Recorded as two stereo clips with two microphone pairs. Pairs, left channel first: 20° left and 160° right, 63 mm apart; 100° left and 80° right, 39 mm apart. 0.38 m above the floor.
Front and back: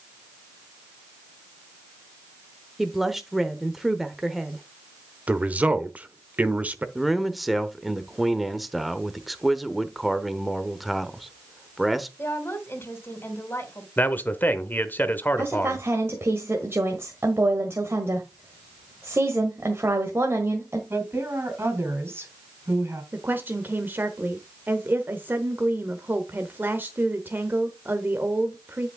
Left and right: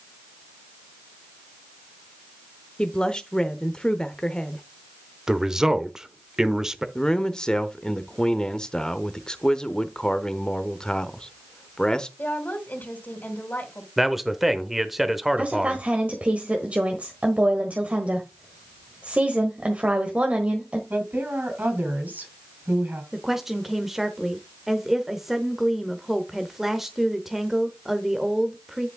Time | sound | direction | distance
2.8 | a woman speaking | 120° left | 0.8 m
5.3 | a man speaking | 140° right | 0.8 m
7.0 | a man speaking | 115° left | 0.8 m
12.2 | a woman speaking | 65° left | 3 m
14.0 | a man speaking | straight ahead | 0.9 m
15.4 | a woman speaking | 125° right | 1.4 m
20.9 | a woman speaking | 115° right | 3.5 m
23.1 | a woman speaking | 160° right | 0.9 m